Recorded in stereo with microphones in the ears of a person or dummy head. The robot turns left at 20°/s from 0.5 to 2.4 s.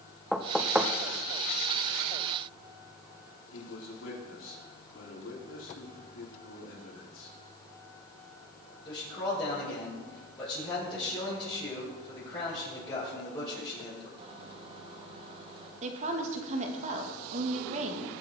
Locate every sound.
0.3 s knocking: centre (ahead or behind), 0.7 m; by 0.9 s 10° right (ahead or behind), 0.7 m
3.5 s a man speaking: 80° left, 5 m
8.8 s a man speaking: 30° left (ahead or behind), 6 m
14.2 s a microwave: 30° right (ahead or behind), 1.7 m
15.8 s a woman speaking: 40° right (ahead or behind), 1.8 m